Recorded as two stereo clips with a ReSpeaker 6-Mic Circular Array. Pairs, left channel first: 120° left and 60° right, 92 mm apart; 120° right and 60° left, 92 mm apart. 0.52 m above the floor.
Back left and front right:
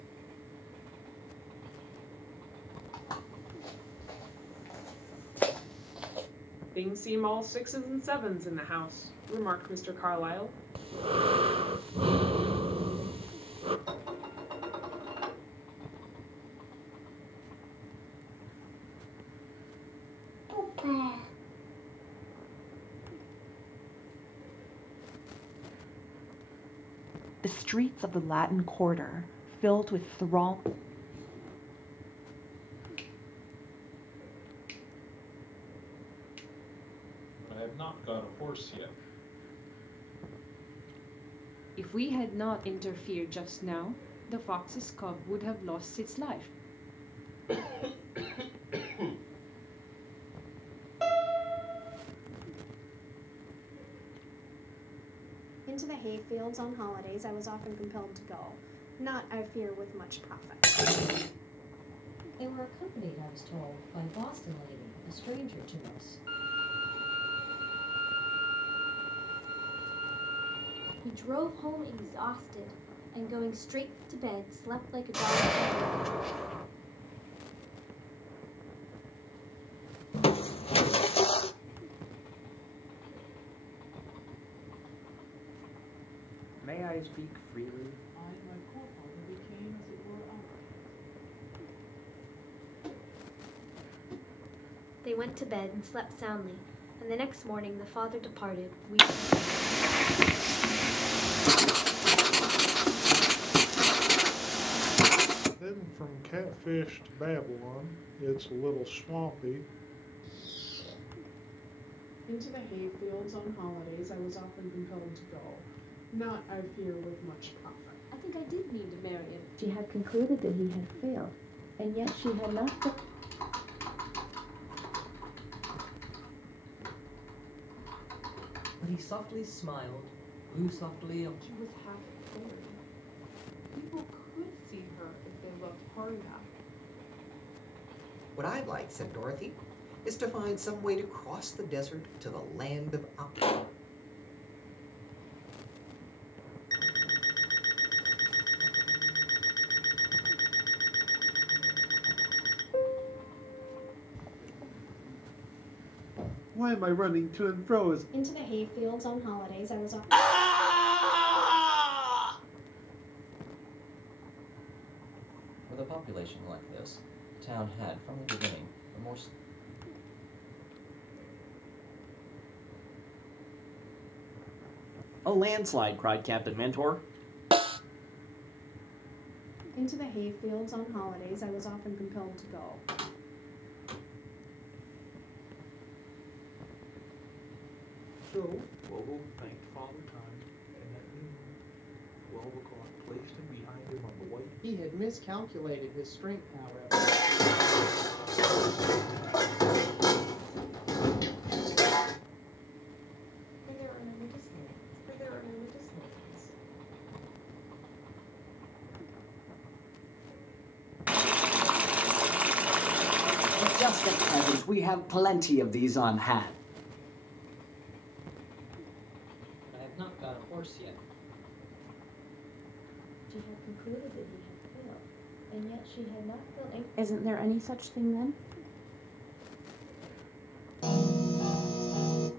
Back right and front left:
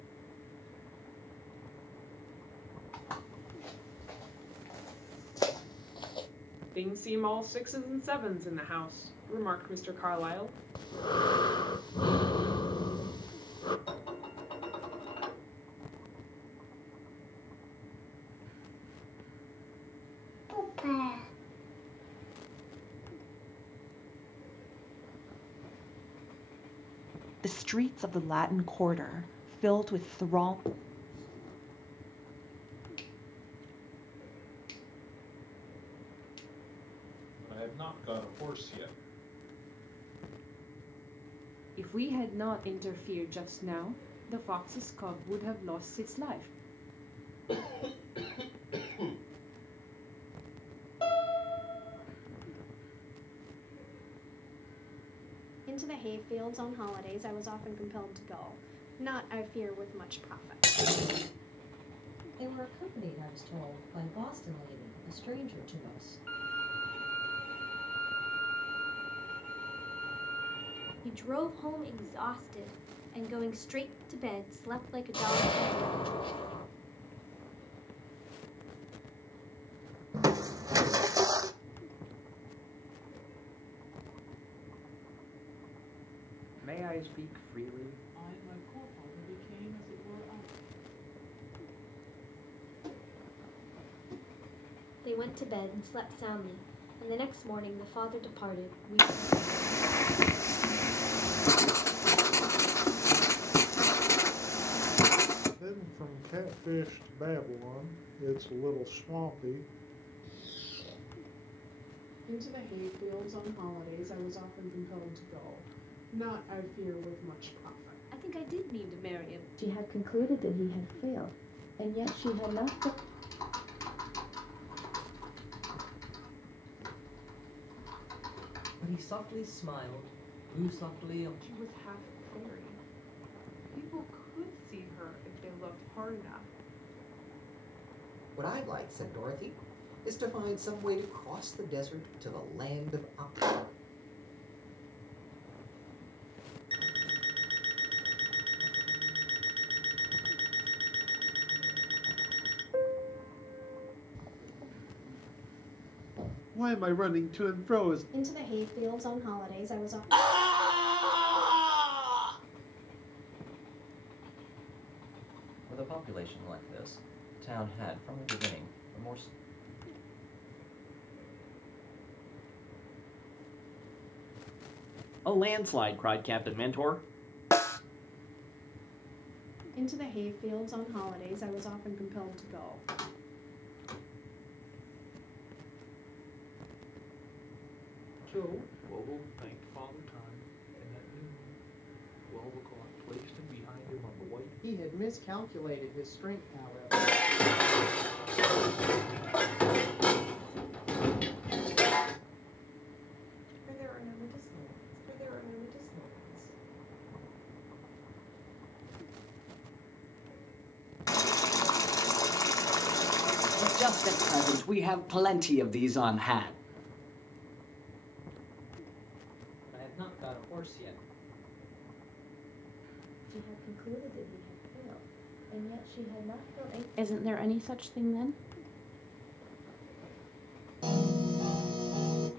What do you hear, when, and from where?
2.9 s footsteps: 165° left, 3.5 m; by 6.3 s 115° right, 0.7 m
6.8 s a woman speaking: 5° right, 1.5 m
10.8 s breathing: 75° right, 0.5 m
13.9 s dishes clattering: 100° right, 2.5 m
20.5 s a child speaking: 35° right, 2 m
27.4 s a woman speaking: 165° left, 0.7 m
30.6 s a finger snap: 125° right, 1.1 m
37.4 s a man speaking: 105° left, 2.5 m
41.8 s a woman speaking: 60° left, 1.0 m
47.5 s a cough: 130° right, 2 m
51.0 s a piano: 150° right, 2 m
55.7 s a woman speaking: 15° right, 1.1 m
60.6 s breaking glass: 50° left, 1.9 m
62.4 s a woman speaking: 90° left, 3 m
66.3 s a violin: 45° right, 1.7 m
71.0 s a woman speaking: 25° right, 1.3 m
75.1 s a whoosh: 145° right, 1.2 m
80.1 s crushing: 115° left, 0.6 m
86.6 s a man speaking: 105° left, 1.1 m
88.2 s a woman speaking: 155° left, 3.5 m
92.8 s a whoosh: 20° left, 1.8 m
95.0 s a woman speaking: 140° right, 1.4 m
99.0 s writing: 145° right, 0.5 m
105.6 s a man speaking: 25° left, 1.0 m
110.2 s a squeak: 170° left, 1.9 m
112.3 s a woman speaking: 80° left, 2.0 m
118.1 s a woman speaking: 145° left, 1.4 m
119.6 s a woman speaking: 100° right, 0.9 m
121.9 s typing on a keyboard: 175° right, 2 m
128.8 s a man speaking: straight behind, 1.8 m
131.4 s a woman speaking: 135° left, 1.7 m
138.4 s a man speaking: 25° left, 1.7 m
143.3 s a pop: 110° left, 0.7 m
146.7 s an alarm clock: 70° left, 1.0 m
152.7 s a piano: 110° left, 0.7 m
154.2 s writing: 20° left, 0.6 m
156.6 s a man speaking: 25° right, 0.7 m
158.1 s a woman speaking: 110° left, 2.5 m
160.1 s a scream: 40° left, 1.8 m
165.7 s a man speaking: 45° right, 2 m
168.3 s a camera shutter: 45° right, 1.1 m
175.2 s a man speaking: 65° right, 0.9 m
177.5 s a snare drum: 60° right, 0.5 m
179.8 s a woman speaking: 140° left, 0.9 m
182.9 s a cupboard door: 70° right, 1.2 m
188.3 s a man speaking: 175° left, 1.7 m
194.6 s a woman speaking: 80° right, 1.2 m
196.9 s dishes clattering: 165° left, 0.7 m
203.7 s a woman speaking: 125° left, 3 m
205.1 s a woman speaking: 70° left, 2.0 m
211.1 s boiling: 120° right, 0.7 m
213.6 s a man speaking: 145° left, 1.0 m
219.7 s a man speaking: 55° right, 1.7 m
223.3 s a woman speaking: 120° left, 2.5 m
227.0 s a woman speaking: 15° right, 1.0 m
230.8 s a piano: 95° left, 1.4 m